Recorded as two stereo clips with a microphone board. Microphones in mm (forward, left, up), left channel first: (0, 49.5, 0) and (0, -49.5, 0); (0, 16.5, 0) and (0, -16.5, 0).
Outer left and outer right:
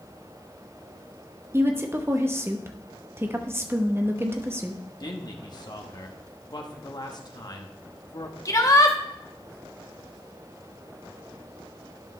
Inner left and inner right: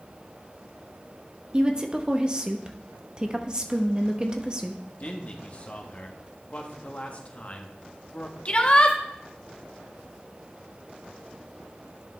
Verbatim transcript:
He would sit before his soup, take up his spoon and look into the soup. Didn't think you saw her. What for the last time? For... Get off!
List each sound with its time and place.
1.5 s a woman speaking: 25° right (ahead or behind), 0.8 m
5.0 s a man speaking: 45° left (ahead or behind), 1.1 m
8.4 s a shout: 35° left (ahead or behind), 1.1 m